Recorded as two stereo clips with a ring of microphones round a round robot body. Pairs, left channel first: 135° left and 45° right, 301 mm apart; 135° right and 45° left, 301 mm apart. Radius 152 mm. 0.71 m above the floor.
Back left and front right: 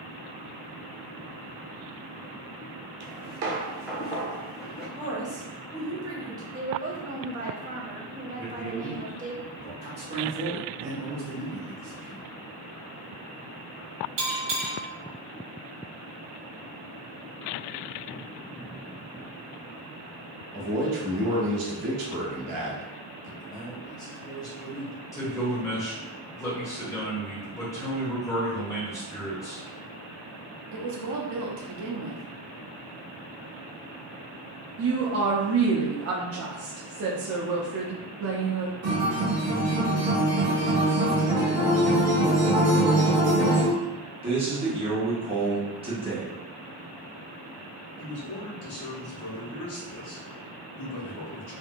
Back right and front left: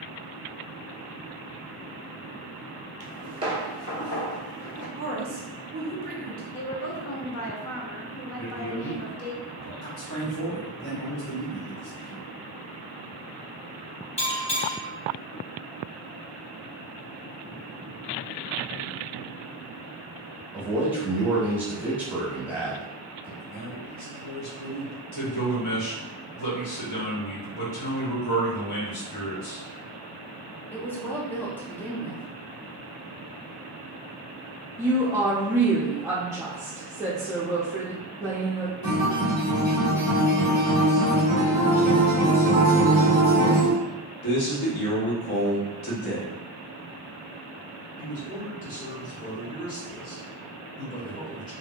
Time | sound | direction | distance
3.0 | footsteps | 10° right | 1.4 m
5.0 | a woman speaking | 20° left | 1.0 m
6.5 | a woman speaking | 105° right | 0.8 m
8.4 | a man speaking | 155° right | 1.6 m
9.8 | a man speaking | 95° right | 1.8 m
14.2 | a bell | 75° right | 1.5 m
20.5 | a man speaking | 40° right | 1.3 m
23.4 | a man speaking | 150° right | 1.2 m
25.1 | a man speaking | 145° right | 1.7 m
30.7 | a woman speaking | 50° right | 0.8 m
34.8 | a woman speaking | 35° right | 0.6 m
38.8 | a guitar | 100° right | 1.5 m
44.2 | a man speaking | 115° right | 1.2 m
48.0 | a man speaking | 160° left | 1.7 m